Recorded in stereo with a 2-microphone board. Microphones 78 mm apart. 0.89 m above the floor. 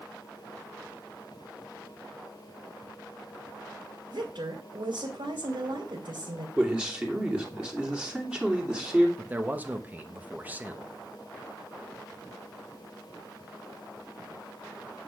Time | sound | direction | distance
4.1 | a woman speaking | 85° right | 2.5 m
6.6 | a man speaking | 15° right (ahead or behind) | 2.5 m
9.2 | a man speaking | 20° right (ahead or behind) | 1.2 m